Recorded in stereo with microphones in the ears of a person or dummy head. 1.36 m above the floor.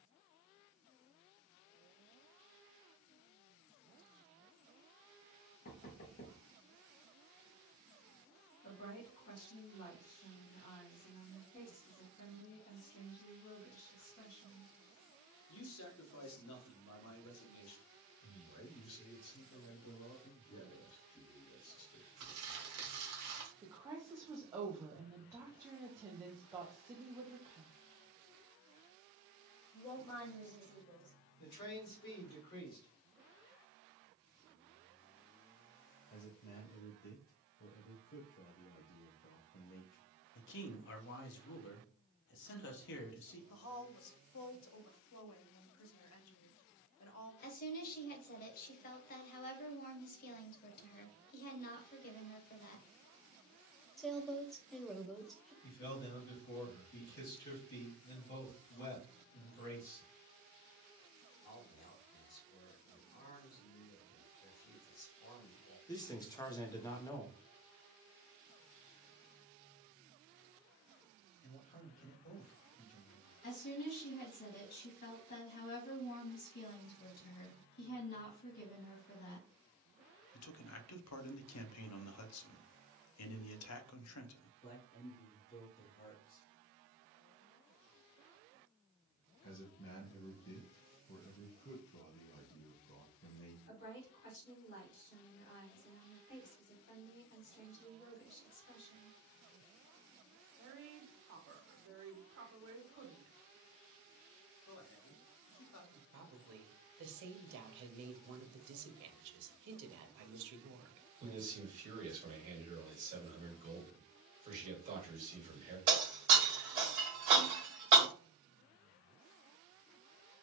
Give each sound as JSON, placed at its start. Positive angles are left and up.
{"t": 5.7, "sound": "knocking", "side_deg": 50, "distance_m": 0.7}
{"t": 8.6, "sound": "a woman speaking", "side_deg": 45, "distance_m": 1.0}
{"t": 15.5, "sound": "a man speaking", "side_deg": 85, "distance_m": 1.0}
{"t": 18.2, "sound": "a man speaking", "side_deg": 60, "distance_m": 1.5}
{"t": 22.2, "sound": "crumpling", "side_deg": -55, "distance_m": 1.1}
{"t": 23.6, "sound": "a woman speaking", "side_deg": -20, "distance_m": 0.5}
{"t": 29.7, "sound": "a woman speaking", "side_deg": 40, "distance_m": 1.4}
{"t": 31.4, "sound": "a man speaking", "side_deg": 55, "distance_m": 1.5}
{"t": 36.1, "sound": "a man speaking", "side_deg": 45, "distance_m": 0.6}
{"t": 40.4, "sound": "a man speaking", "side_deg": 60, "distance_m": 0.6}
{"t": 43.5, "sound": "a woman speaking", "side_deg": 75, "distance_m": 0.6}
{"t": 47.4, "sound": "a woman speaking", "side_deg": 50, "distance_m": 0.7}
{"t": 54.0, "sound": "a woman speaking", "side_deg": 5, "distance_m": 0.5}
{"t": 55.6, "sound": "a man speaking", "side_deg": 50, "distance_m": 1.8}
{"t": 61.4, "sound": "a man speaking", "side_deg": 55, "distance_m": 1.7}
{"t": 65.9, "sound": "a man speaking", "side_deg": 20, "distance_m": 0.7}
{"t": 71.4, "sound": "a man speaking", "side_deg": 35, "distance_m": 0.9}
{"t": 73.4, "sound": "a woman speaking", "side_deg": 55, "distance_m": 1.8}
{"t": 80.3, "sound": "a man speaking", "side_deg": 75, "distance_m": 0.5}
{"t": 84.6, "sound": "a man speaking", "side_deg": 30, "distance_m": 0.9}
{"t": 89.4, "sound": "a man speaking", "side_deg": 35, "distance_m": 0.9}
{"t": 93.7, "sound": "a woman speaking", "side_deg": 60, "distance_m": 1.6}
{"t": 100.6, "sound": "a woman speaking", "side_deg": -70, "distance_m": 1.0}
{"t": 104.7, "sound": "a man speaking", "side_deg": 85, "distance_m": 1.0}
{"t": 106.1, "sound": "a woman speaking", "side_deg": -60, "distance_m": 0.8}
{"t": 111.2, "sound": "a man speaking", "side_deg": -40, "distance_m": 1.5}
{"t": 115.9, "sound": "breaking glass", "side_deg": -25, "distance_m": 1.2}